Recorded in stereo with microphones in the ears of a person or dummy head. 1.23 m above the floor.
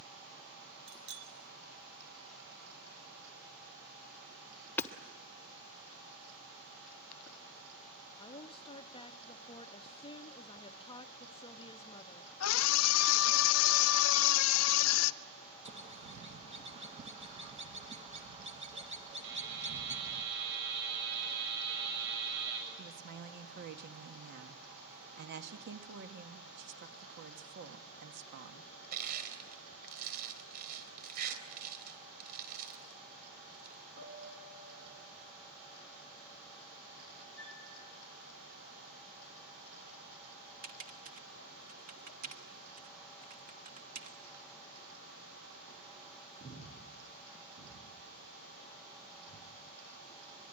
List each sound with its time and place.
0.9 s a bicycle bell: 40° right (ahead or behind), 2.5 m
4.8 s hammering: 10° left (ahead or behind), 1.1 m
8.2 s a woman speaking: 30° left (ahead or behind), 0.7 m
12.4 s a scream: 85° left, 0.9 m
15.7 s a bird: 35° right (ahead or behind), 1.1 m
19.2 s a buzzer: 65° right (ahead or behind), 7.5 m
22.8 s a woman speaking: 60° right (ahead or behind), 1.4 m
28.9 s crushing: 50° right (ahead or behind), 3 m
34.0 s a piano: 50° right (ahead or behind), 4.5 m
37.4 s a flute: centre (ahead or behind), 4.5 m
40.6 s typing on a keyboard: 45° right (ahead or behind), 1.3 m
46.4 s breathing: 35° right (ahead or behind), 9.5 m